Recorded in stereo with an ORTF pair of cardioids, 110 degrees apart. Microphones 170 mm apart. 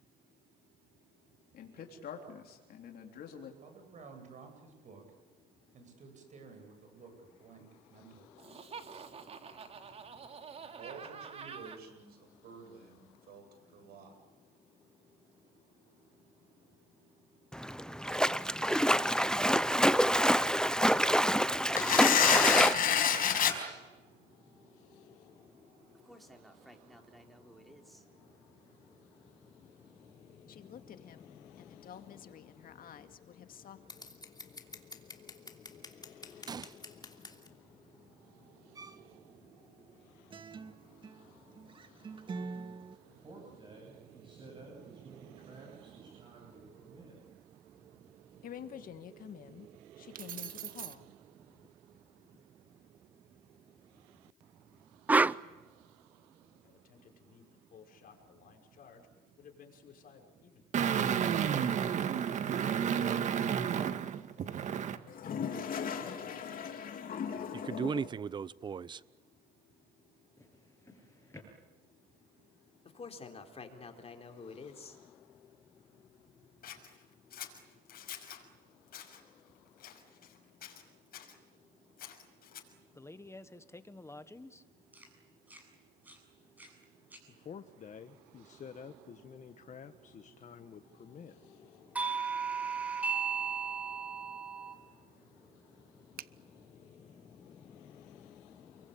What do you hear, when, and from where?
1.5 s a man speaking: 65° left, 3.5 m
3.6 s a man speaking: 45° right, 9 m
8.4 s laughter: 40° right, 3.5 m
10.8 s a man speaking: 70° right, 9 m
17.5 s a splash: 5° left, 0.7 m
21.8 s tearing paper: 60° left, 4.5 m
25.9 s a man speaking: straight ahead, 4 m
30.5 s a woman speaking: 60° left, 2 m
33.9 s scissors: 25° left, 3 m
36.5 s a gunshot: 25° right, 0.6 m
38.8 s a violin: 20° right, 1.3 m
40.3 s a guitar: 30° right, 2 m
43.1 s a man speaking: 30° right, 9 m
48.4 s a woman speaking: 55° left, 1.7 m
50.1 s keys jangling: 60° right, 1.7 m
55.1 s a whoosh: 10° right, 0.7 m
56.6 s a man speaking: 55° left, 6 m
60.7 s a drill: 45° right, 1.9 m
65.1 s a toilet flushing: 55° left, 3 m
67.5 s a man speaking: 25° right, 0.8 m
70.4 s a drawer: 15° left, 8 m
72.8 s a man speaking: 35° left, 4 m
76.6 s scissors: 60° left, 6 m
83.0 s a man speaking: 15° left, 1.5 m
84.9 s chewing: 10° right, 8 m
87.3 s a man speaking: 45° left, 1.4 m
92.0 s a doorbell: 10° right, 3.5 m
96.2 s a finger snap: 65° right, 0.8 m